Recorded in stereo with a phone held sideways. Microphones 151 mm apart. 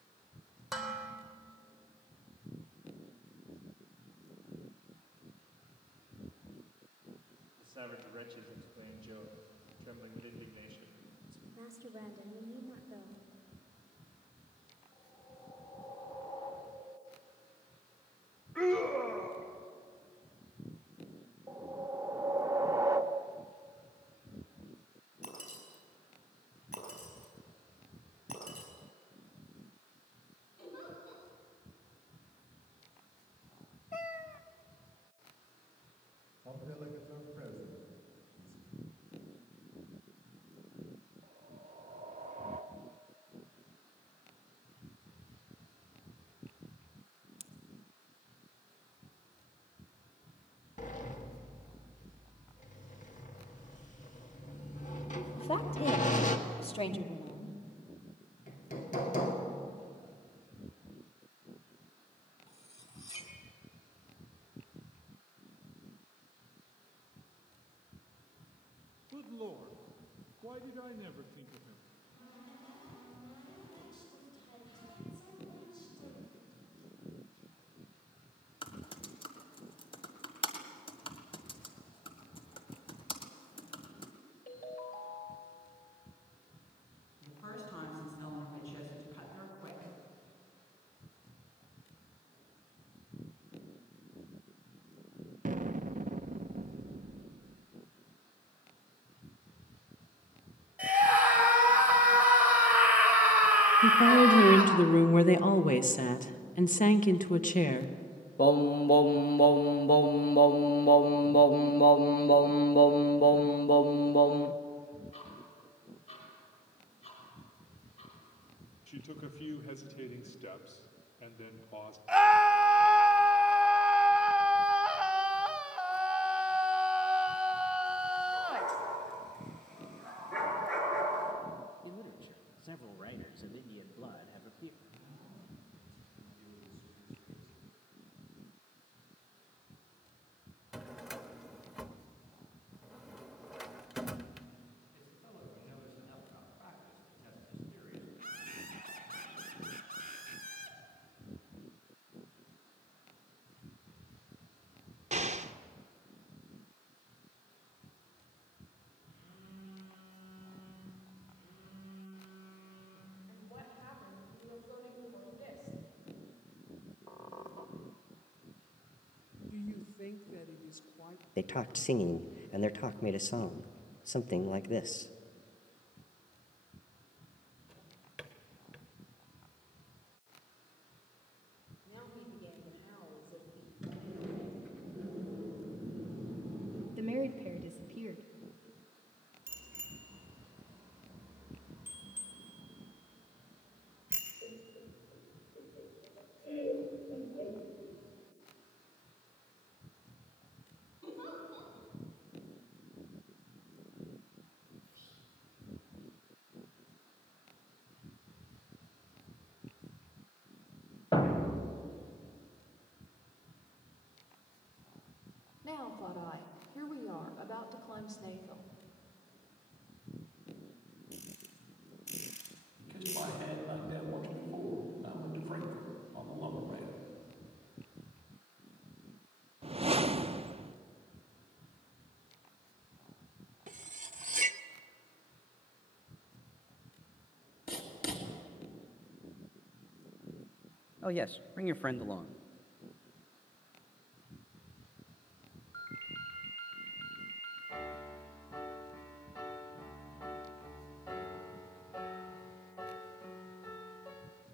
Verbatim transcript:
savage wretches, exclaimed Joe, trembling with indignation. Master Brandon, we need not go. How delicate our presence. Fact is, stranger than Good Lord, why did I never think of him? The first time since Eleanor had chosen to cut her quick. He followed her into the room where they always sat, and sank into a chair. Bum bum bum bum bum bum bum bum bum bum bum bum bum. She took a few hesitating steps, and then paused. In literature, several writers of Indian blood have appeared. It's a fellow who knows enough about practice to test his theories. Think that it is quite... They talked singing, and their talk made a song, something like this. Now he began to howl as if he... The married pair disappeared. Now, thought I, here we are, about to climb Snaithhill. Guess my head like that once before. I went to Frankfurt on the lumberman. Oh yes, bring your friend along.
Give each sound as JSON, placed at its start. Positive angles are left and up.
{"t": 0.7, "sound": "dishes clattering", "side_deg": 0, "distance_m": 3.0}
{"t": 7.6, "sound": "a man speaking", "side_deg": -35, "distance_m": 2.5}
{"t": 11.6, "sound": "a woman speaking", "side_deg": -20, "distance_m": 3.0}
{"t": 14.9, "sound": "a whoosh", "side_deg": 30, "distance_m": 3.0}
{"t": 18.6, "sound": "a scream", "side_deg": 5, "distance_m": 1.6}
{"t": 21.5, "sound": "a whoosh", "side_deg": -20, "distance_m": 0.6}
{"t": 25.2, "sound": "breaking glass", "side_deg": -60, "distance_m": 4.5}
{"t": 30.6, "sound": "a giggle", "side_deg": 75, "distance_m": 7.0}
{"t": 33.9, "sound": "a cat meowing", "side_deg": 60, "distance_m": 1.1}
{"t": 36.4, "sound": "a man speaking", "side_deg": -15, "distance_m": 5.5}
{"t": 41.2, "sound": "a whoosh", "side_deg": -55, "distance_m": 0.7}
{"t": 47.4, "sound": "a pop", "side_deg": -40, "distance_m": 0.7}
{"t": 50.8, "sound": "a sliding door", "side_deg": 55, "distance_m": 1.6}
{"t": 55.4, "sound": "a woman speaking", "side_deg": 40, "distance_m": 1.6}
{"t": 58.5, "sound": "hammering", "side_deg": 60, "distance_m": 2.5}
{"t": 62.5, "sound": "cutlery clinking", "side_deg": 45, "distance_m": 3.0}
{"t": 69.1, "sound": "a man speaking", "side_deg": -25, "distance_m": 1.7}
{"t": 71.9, "sound": "a cupboard door", "side_deg": 30, "distance_m": 6.0}
{"t": 78.6, "sound": "typing on a keyboard", "side_deg": 35, "distance_m": 1.7}
{"t": 84.5, "sound": "a ringtone", "side_deg": 70, "distance_m": 4.0}
{"t": 87.2, "sound": "a woman speaking", "side_deg": 20, "distance_m": 9.5}
{"t": 89.8, "sound": "a snare drum", "side_deg": -60, "distance_m": 3.5}
{"t": 95.5, "sound": "an explosion", "side_deg": -60, "distance_m": 0.6}
{"t": 100.8, "sound": "a scream", "side_deg": -10, "distance_m": 6.0}
{"t": 103.8, "sound": "a woman speaking", "side_deg": 60, "distance_m": 1.1}
{"t": 108.4, "sound": "singing", "side_deg": 85, "distance_m": 0.8}
{"t": 115.1, "sound": "ticking", "side_deg": 50, "distance_m": 6.5}
{"t": 118.9, "sound": "a man speaking", "side_deg": 50, "distance_m": 1.7}
{"t": 122.1, "sound": "a scream", "side_deg": -5, "distance_m": 1.0}
{"t": 128.3, "sound": "a dog barking", "side_deg": 5, "distance_m": 7.0}
{"t": 131.8, "sound": "a man speaking", "side_deg": 30, "distance_m": 1.4}
{"t": 134.8, "sound": "a man speaking", "side_deg": -40, "distance_m": 8.0}
{"t": 140.7, "sound": "a drawer", "side_deg": 0, "distance_m": 0.8}
{"t": 144.9, "sound": "a man speaking", "side_deg": 65, "distance_m": 7.0}
{"t": 148.2, "sound": "laughter", "side_deg": -65, "distance_m": 3.0}
{"t": 155.1, "sound": "an explosion", "side_deg": -50, "distance_m": 0.7}
{"t": 159.1, "sound": "a phone buzzing", "side_deg": 70, "distance_m": 8.0}
{"t": 163.3, "sound": "a woman speaking", "side_deg": 50, "distance_m": 6.5}
{"t": 167.1, "sound": "a squeak", "side_deg": 35, "distance_m": 1.2}
{"t": 169.5, "sound": "a woman speaking", "side_deg": 65, "distance_m": 1.1}
{"t": 171.4, "sound": "a man speaking", "side_deg": 60, "distance_m": 0.6}
{"t": 177.7, "sound": "a drawer", "side_deg": -5, "distance_m": 1.1}
{"t": 181.8, "sound": "a woman speaking", "side_deg": 35, "distance_m": 5.0}
{"t": 183.8, "sound": "a sliding door", "side_deg": -5, "distance_m": 6.5}
{"t": 187.0, "sound": "a woman speaking", "side_deg": -50, "distance_m": 1.0}
{"t": 189.5, "sound": "a bicycle bell", "side_deg": -15, "distance_m": 3.0}
{"t": 194.4, "sound": "laughter", "side_deg": 60, "distance_m": 4.0}
{"t": 201.0, "sound": "a giggle", "side_deg": 25, "distance_m": 5.5}
{"t": 204.8, "sound": "whispering", "side_deg": -20, "distance_m": 5.5}
{"t": 211.1, "sound": "a thud", "side_deg": 30, "distance_m": 2.0}
{"t": 215.6, "sound": "a woman speaking", "side_deg": 25, "distance_m": 2.5}
{"t": 221.1, "sound": "a rattle", "side_deg": 50, "distance_m": 3.5}
{"t": 222.8, "sound": "a man speaking", "side_deg": -35, "distance_m": 7.0}
{"t": 229.6, "sound": "a whoosh", "side_deg": -40, "distance_m": 0.6}
{"t": 233.7, "sound": "cutlery clinking", "side_deg": -60, "distance_m": 0.7}
{"t": 237.7, "sound": "writing", "side_deg": 75, "distance_m": 3.0}
{"t": 241.0, "sound": "a man speaking", "side_deg": 10, "distance_m": 0.5}
{"t": 245.7, "sound": "a ringtone", "side_deg": 20, "distance_m": 4.5}
{"t": 247.7, "sound": "a piano", "side_deg": 20, "distance_m": 1.3}